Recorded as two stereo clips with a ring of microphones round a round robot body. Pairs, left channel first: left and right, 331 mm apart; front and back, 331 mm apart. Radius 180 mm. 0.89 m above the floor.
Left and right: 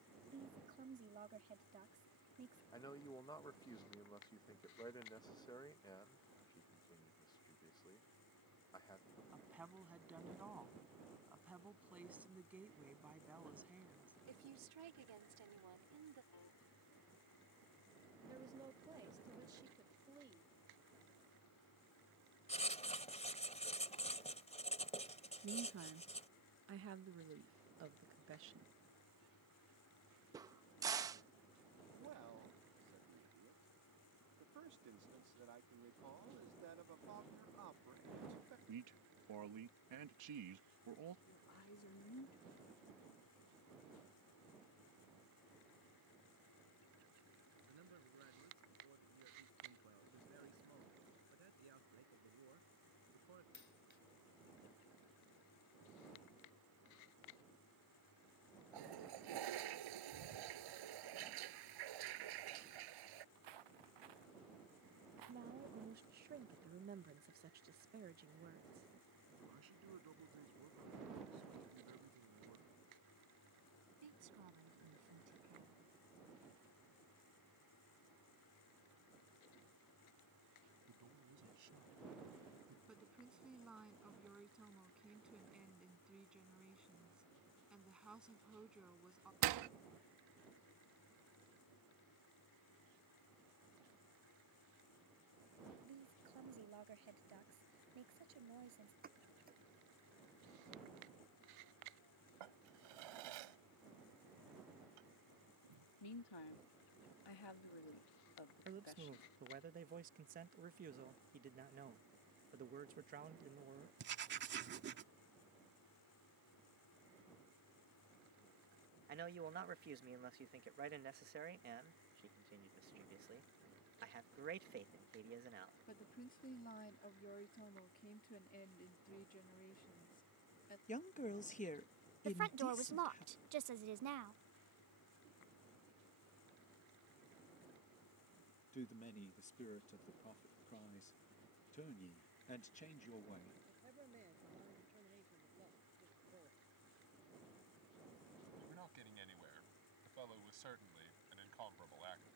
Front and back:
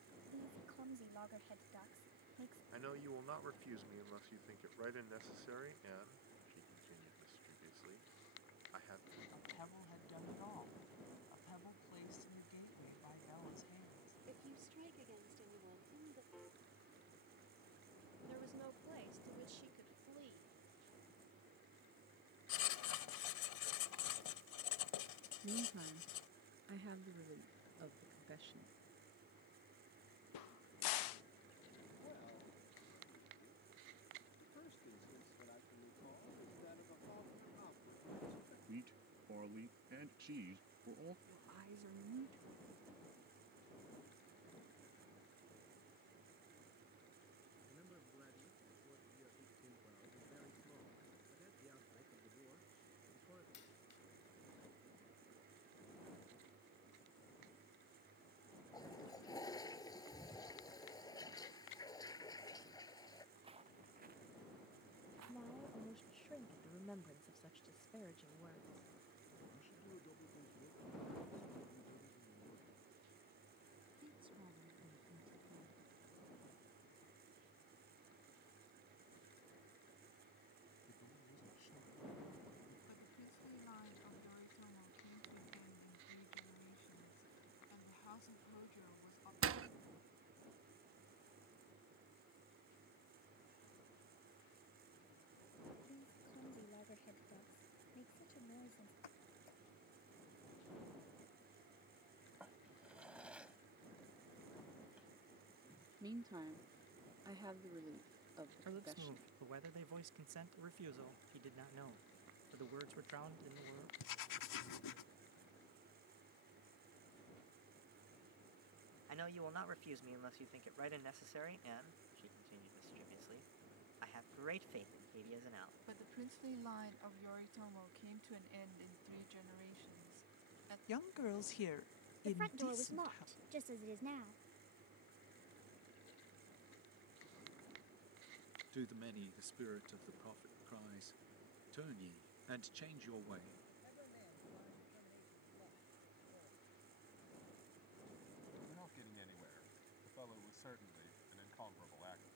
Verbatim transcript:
These clumsy loggerhead ducks makes... I know you will not refuse me unless you think it right and necessary, and, she continued mischievously, I have to. A pebble had done it all. A pebble placed in the gateway by Bella's hands. If you strike against anyone in the... There was no place to which she could flee. Meantime, I have the relief of the confession. Well, the first instance that I can recall is that of a father opera. Wheat, barley, and cheese were all... Your eyes are neutral. The number of graduates before the year eighteen twelve was very small, but at the outbreak of the war, the fourth... Now I almost shrink at the remembrance of such disparaging words. Thanks, Robert, but the princely line of Yoritomo came to an end in three generations, and the house of Hojo was up. Loggerhead ducks make such a noise and... Meantime, I have the relief of the Her lips moved, but whether they voiced consent or refusal, he did not know, for the words were drowned in the word. I know you will not refuse me unless you think it right and necessary, and, she continued mischievously, I have great faith in Lady Izanelle. But the princely line of Yoritomo came to an end in three generations. At Young girls here. The front door was locked, health. just as it is now. To the many, the spirit of the prophet cries, turn ye, and change your way. Ever a man divine determination is lost. We're not getting anywhere. The fellow was certainly an incomparable actor.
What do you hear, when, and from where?
0.3 s a woman speaking: 160° right
2.7 s a man speaking: 165° left
9.3 s a woman speaking: 5° right
14.3 s a woman speaking: 110° right
16.3 s a piano: 90° left
18.2 s a woman speaking: 170° right
22.5 s writing: 20° left
25.4 s a woman speaking: 130° right
30.3 s a crack: 10° right
31.9 s a man speaking: 60° right
38.7 s a man speaking: 120° right
41.3 s a woman speaking: 140° left
47.7 s a man speaking: 90° right
53.5 s a dropped coin: 35° left
58.7 s a toilet flushing: 80° right
63.4 s footsteps: 100° right; by 65.4 s 130° right
65.2 s a woman speaking: 85° right
69.5 s a man speaking: 75° right
74.0 s a woman speaking: 105° right
80.9 s a man speaking: 55° right
82.9 s a woman speaking: straight ahead
89.4 s a door slam: 125° right
95.8 s a woman speaking: 70° right
99.0 s a pop: 25° right
102.4 s a drawer: 95° right
106.0 s a woman speaking: 100° left
108.7 s a man speaking: 150° right
114.0 s writing: 35° right
119.1 s a man speaking: 145° right
125.9 s a woman speaking: 155° left
130.9 s a woman speaking: 20° left
132.2 s a woman speaking: 115° right
138.7 s a man speaking: 155° left
143.7 s a man speaking: 20° right
148.6 s a man speaking: 85° right